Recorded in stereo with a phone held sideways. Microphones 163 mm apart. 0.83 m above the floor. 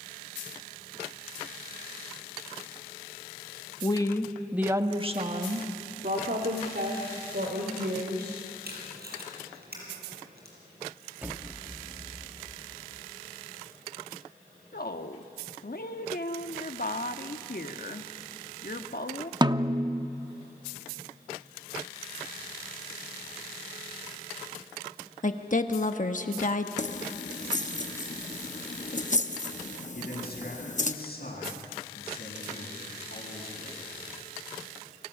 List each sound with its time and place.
3.8 s a woman speaking: 30° left (ahead or behind), 1.2 m; by 8.4 s 80° right, 4 m
8.7 s tape being pulled: 70° right (ahead or behind), 6 m
11.2 s an explosion: 10° right (ahead or behind), 0.6 m
14.7 s a woman speaking: 65° left (ahead or behind), 1.3 m
19.4 s a snare drum: 30° right (ahead or behind), 0.6 m
25.2 s a woman speaking: 50° left (ahead or behind), 1.1 m
26.8 s keys jangling: 50° left (ahead or behind), 0.7 m
29.9 s a man speaking: 75° left (ahead or behind), 7 m